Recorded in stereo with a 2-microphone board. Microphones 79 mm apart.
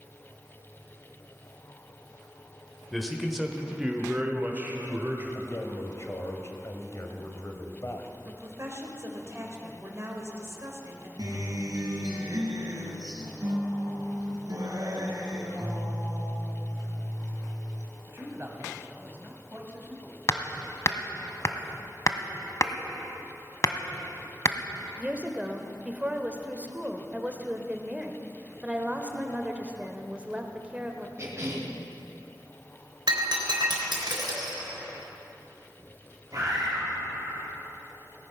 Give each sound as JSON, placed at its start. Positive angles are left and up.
{"t": 2.9, "sound": "a man speaking", "side_deg": 0, "distance_m": 1.4}
{"t": 5.3, "sound": "a man speaking", "side_deg": 40, "distance_m": 1.4}
{"t": 8.2, "sound": "a woman speaking", "side_deg": -40, "distance_m": 1.8}
{"t": 11.2, "sound": "a guitar", "side_deg": -65, "distance_m": 2.5}
{"t": 18.1, "sound": "a man speaking", "side_deg": -35, "distance_m": 2.0}
{"t": 20.3, "sound": "hammering", "side_deg": 45, "distance_m": 0.8}
{"t": 25.0, "sound": "a woman speaking", "side_deg": -20, "distance_m": 1.1}
{"t": 31.2, "sound": "a cough", "side_deg": -40, "distance_m": 3.0}
{"t": 33.1, "sound": "breaking glass", "side_deg": -75, "distance_m": 3.5}
{"t": 36.3, "sound": "a bird", "side_deg": -50, "distance_m": 4.0}